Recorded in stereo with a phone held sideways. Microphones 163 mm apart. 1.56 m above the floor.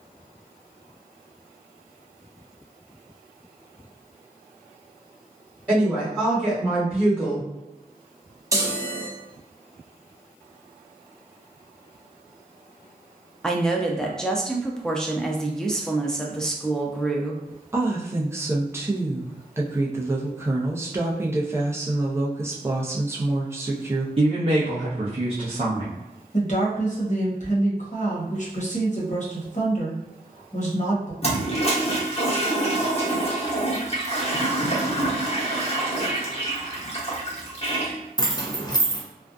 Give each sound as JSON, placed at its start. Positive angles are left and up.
{"t": 5.7, "sound": "a woman speaking", "side_deg": -10, "distance_m": 1.1}
{"t": 8.5, "sound": "a chime", "side_deg": -20, "distance_m": 0.7}
{"t": 13.4, "sound": "a woman speaking", "side_deg": 5, "distance_m": 0.5}
{"t": 17.7, "sound": "a woman speaking", "side_deg": -15, "distance_m": 0.6}
{"t": 24.2, "sound": "a woman speaking", "side_deg": -35, "distance_m": 0.6}
{"t": 26.3, "sound": "a woman speaking", "side_deg": 50, "distance_m": 1.0}
{"t": 31.2, "sound": "a toilet flushing", "side_deg": 40, "distance_m": 0.8}
{"t": 38.2, "sound": "keys jangling", "side_deg": 25, "distance_m": 0.6}